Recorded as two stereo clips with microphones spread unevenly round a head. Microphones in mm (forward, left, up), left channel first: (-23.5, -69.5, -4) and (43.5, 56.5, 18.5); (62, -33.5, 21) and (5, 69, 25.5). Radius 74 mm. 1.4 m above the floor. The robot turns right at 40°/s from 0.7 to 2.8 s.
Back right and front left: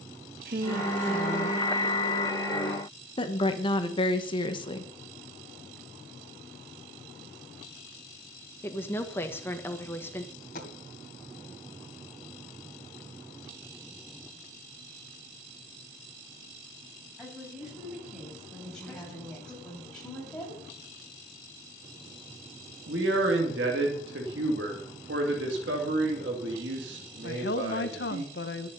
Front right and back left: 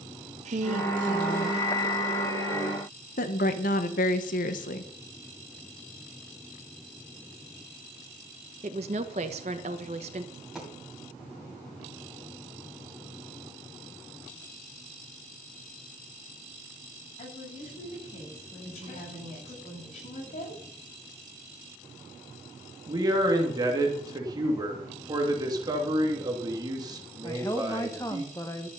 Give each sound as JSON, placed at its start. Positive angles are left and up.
{"t": 0.5, "sound": "a woman speaking", "azimuth_deg": 95, "distance_m": 2.0}
{"t": 3.2, "sound": "a woman speaking", "azimuth_deg": -60, "distance_m": 1.2}
{"t": 8.6, "sound": "a woman speaking", "azimuth_deg": 165, "distance_m": 1.3}
{"t": 10.3, "sound": "a dropped coin", "azimuth_deg": -155, "distance_m": 2.5}
{"t": 17.2, "sound": "a woman speaking", "azimuth_deg": -20, "distance_m": 8.0}
{"t": 18.6, "sound": "a woman speaking", "azimuth_deg": -35, "distance_m": 8.5}
{"t": 22.9, "sound": "a man speaking", "azimuth_deg": 60, "distance_m": 2.5}
{"t": 27.2, "sound": "a woman speaking", "azimuth_deg": -135, "distance_m": 1.3}